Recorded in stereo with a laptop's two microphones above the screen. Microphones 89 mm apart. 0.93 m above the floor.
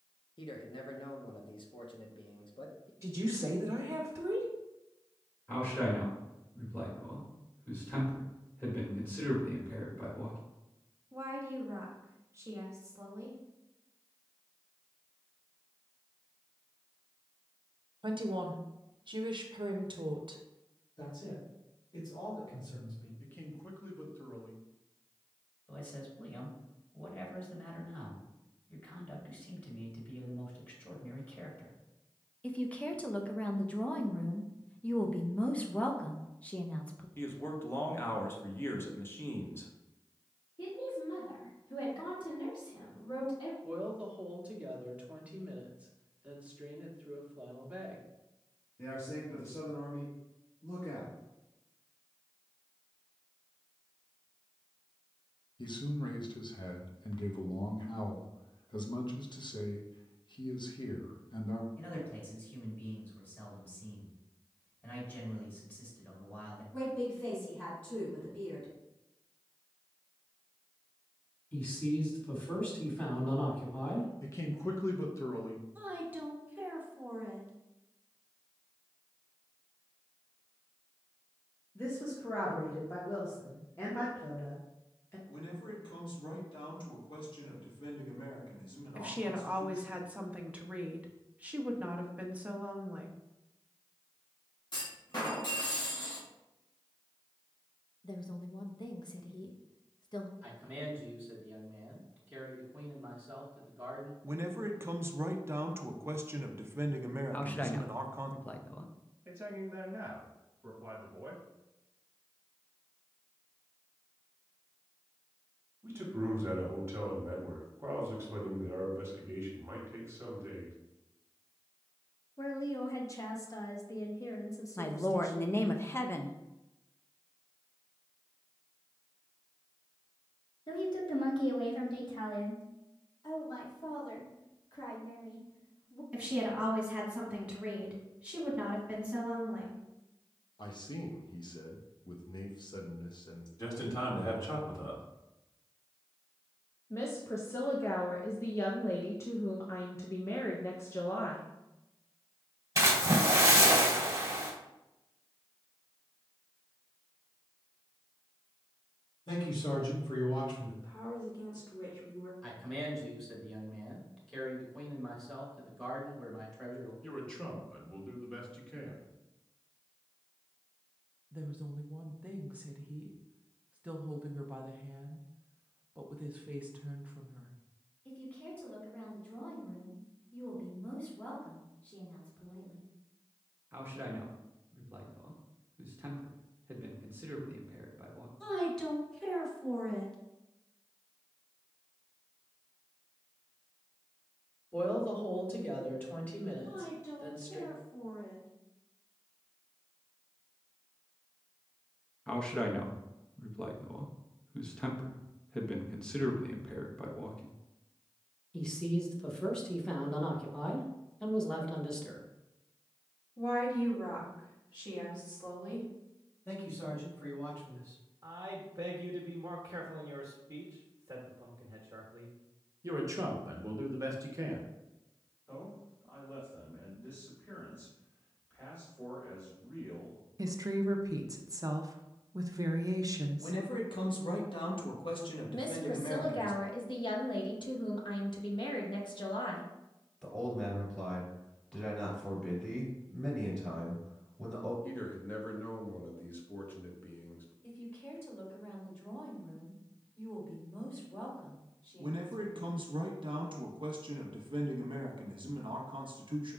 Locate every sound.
0.4 s a man speaking: 70° left (ahead or behind), 0.9 m
3.0 s a woman speaking: 35° right (ahead or behind), 1.2 m
5.5 s a man speaking: 25° left (ahead or behind), 1.7 m
11.1 s a woman speaking: 35° right (ahead or behind), 1.0 m
18.0 s a woman speaking: 65° right (ahead or behind), 0.6 m
21.0 s a man speaking: 55° left (ahead or behind), 2 m
23.2 s a man speaking: 25° left (ahead or behind), 0.8 m
25.7 s a man speaking: 25° left (ahead or behind), 2 m
32.4 s a woman speaking: 15° left (ahead or behind), 0.6 m
37.2 s a man speaking: 25° left (ahead or behind), 0.6 m
40.6 s a woman speaking: 65° left (ahead or behind), 2.0 m
43.6 s a woman speaking: 15° right (ahead or behind), 1.1 m
48.8 s a man speaking: 35° left (ahead or behind), 1.0 m
55.6 s a man speaking: 60° left (ahead or behind), 0.7 m
61.8 s a man speaking: 20° left (ahead or behind), 2 m
66.7 s a woman speaking: 15° left (ahead or behind), 1.9 m
71.5 s a man speaking: 20° left (ahead or behind), 2.0 m
74.2 s a man speaking: 35° left (ahead or behind), 0.6 m
75.8 s a woman speaking: 20° right (ahead or behind), 0.7 m
81.8 s a woman speaking: 30° left (ahead or behind), 1.0 m
85.3 s a man speaking: 65° left (ahead or behind), 1.5 m
89.0 s a woman speaking: 15° right (ahead or behind), 0.8 m
94.7 s a clunk: 60° left (ahead or behind), 2 m
98.0 s a woman speaking: 55° left (ahead or behind), 0.6 m
100.4 s a man speaking: 20° right (ahead or behind), 1.0 m
104.2 s a man speaking: 30° right (ahead or behind), 0.5 m
107.3 s a man speaking: 20° left (ahead or behind), 0.5 m
109.2 s a man speaking: 20° right (ahead or behind), 0.9 m
115.8 s a man speaking: 30° right (ahead or behind), 1.0 m
122.4 s a woman speaking: 40° left (ahead or behind), 0.6 m
124.8 s a woman speaking: 30° left (ahead or behind), 0.5 m
130.7 s a woman speaking: 60° left (ahead or behind), 1.5 m
133.2 s a woman speaking: 55° left (ahead or behind), 1.9 m
136.1 s a woman speaking: 15° right (ahead or behind), 1.1 m
140.6 s a man speaking: 55° left (ahead or behind), 0.5 m
143.6 s a man speaking: 40° left (ahead or behind), 1.8 m
146.9 s a woman speaking: 30° left (ahead or behind), 0.5 m
152.8 s a splash: 40° right (ahead or behind), 1.3 m
159.3 s a man speaking: 60° left (ahead or behind), 2 m
160.8 s a woman speaking: 50° left (ahead or behind), 1.5 m
162.4 s a man speaking: 5° left (ahead or behind), 1.0 m
167.0 s a man speaking: 10° left (ahead or behind), 1.3 m
171.3 s a woman speaking: 15° right (ahead or behind), 0.6 m
178.1 s a woman speaking: 15° left (ahead or behind), 1.5 m
183.7 s a man speaking: 25° right (ahead or behind), 1.1 m
188.4 s a woman speaking: 5° left (ahead or behind), 0.9 m
194.7 s a woman speaking: 20° left (ahead or behind), 1.7 m
196.6 s a woman speaking: 35° left (ahead or behind), 1.8 m
202.3 s a man speaking: 10° left (ahead or behind), 0.9 m
208.5 s a man speaking: 10° left (ahead or behind), 0.7 m
213.4 s a woman speaking: 55° left (ahead or behind), 1.7 m
216.4 s a man speaking: 30° left (ahead or behind), 1.6 m
218.2 s a man speaking: 40° right (ahead or behind), 1.1 m
222.8 s a man speaking: 35° right (ahead or behind), 0.8 m
225.5 s a man speaking: 25° left (ahead or behind), 1.6 m
230.4 s a woman speaking: 40° right (ahead or behind), 0.6 m
233.4 s a man speaking: 70° left (ahead or behind), 0.9 m
235.5 s a woman speaking: 60° left (ahead or behind), 0.7 m
240.2 s a man speaking: 10° left (ahead or behind), 1.9 m
244.8 s a man speaking: 20° left (ahead or behind), 0.6 m
247.6 s a woman speaking: 30° left (ahead or behind), 2 m
252.0 s a man speaking: 65° right (ahead or behind), 1.0 m